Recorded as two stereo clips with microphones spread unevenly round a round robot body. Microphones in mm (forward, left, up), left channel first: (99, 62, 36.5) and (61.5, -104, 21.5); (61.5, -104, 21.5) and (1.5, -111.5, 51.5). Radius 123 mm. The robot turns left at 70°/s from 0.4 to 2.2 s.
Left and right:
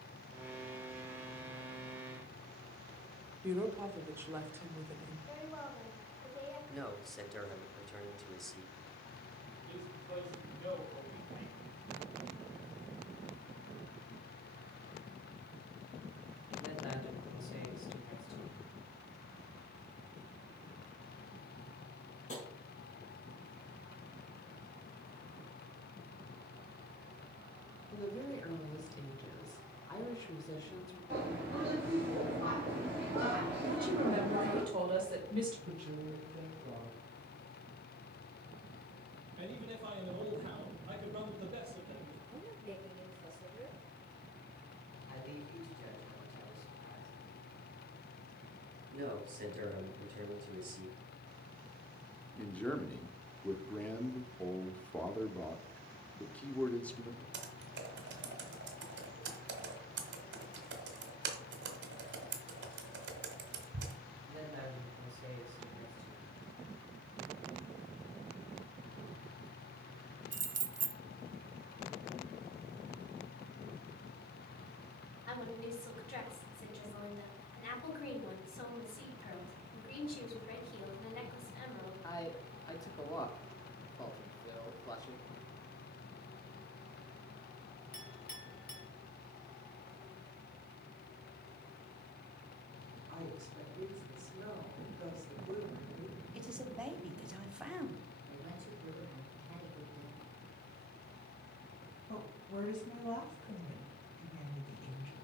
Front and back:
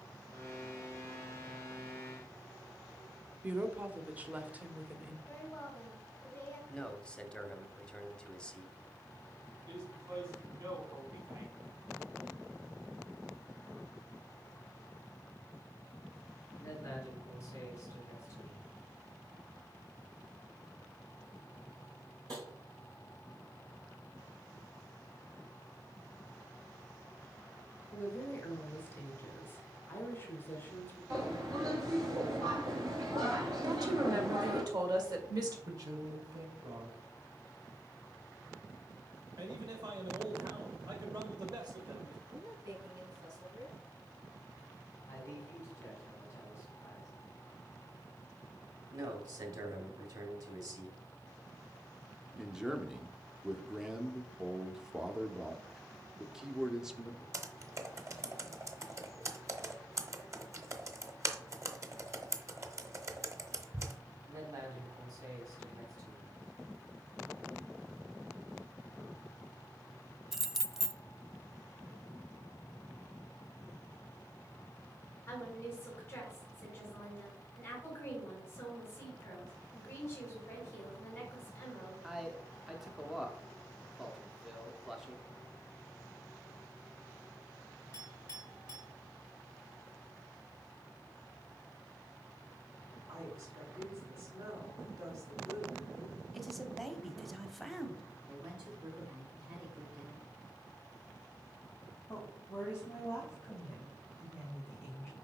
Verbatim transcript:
You know Popovich left him with an ink. Very well then. The day after. No, said Durham, returning to his seat. It is because you know or we think. Ned Land and Conseil stood next to me. In the very early stages, Irish musicians were... Don't you remember that you told us that Mister Butcher would think wrong? And even if I am an old hound, I could run with the best of them. I'm not making any fuss over it. I leave you to judge how much I was surprised. No, said Durham, returning to his seat. In Germany, with grand old Father Bach, the keyboard instrument. I want a new silk dress, said Dressalinda. An apple green one, sewn with seed pearls, and green shoes with red heels, and a necklace of emerald. I I took a walk, faltered Phil, flushing. I expect it's the smell that does the good. It is a baby that I found. They went to Brooklyn and had a good dinner. Oh, where does my laugh come in?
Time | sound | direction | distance
3.4 | a woman speaking | 70° right | 0.9 m
5.3 | a woman speaking | straight ahead | 1.2 m
6.7 | a man speaking | 15° right | 1.0 m
9.7 | a man speaking | 150° right | 3.5 m
16.6 | a man speaking | 55° left | 3 m
22.3 | tapping | 130° left | 1.5 m
27.9 | a woman speaking | 10° left | 2.0 m
31.1 | a bird | 175° left | 1.2 m
33.6 | a woman speaking | 155° right | 1.8 m
35.6 | a man speaking | 140° right | 1.9 m
39.4 | a man speaking | 155° right | 2 m
42.3 | a woman speaking | 145° right | 3 m
45.1 | a man speaking | 65° left | 3 m
48.9 | a man speaking | 140° right | 2 m
52.4 | a man speaking | 5° right | 0.7 m
57.3 | typing on a keyboard | 130° right | 0.9 m
64.3 | a man speaking | 155° right | 4 m
70.3 | keys jangling | 70° right | 0.7 m
75.3 | a woman speaking | 50° left | 3 m
82.0 | a man speaking | 30° left | 0.8 m
87.9 | a clink | 50° left | 2.5 m
93.1 | a woman speaking | 160° right | 3.5 m
96.3 | a man speaking | 30° right | 1.1 m
98.3 | a woman speaking | 175° left | 3 m
102.1 | a woman speaking | 70° left | 2.5 m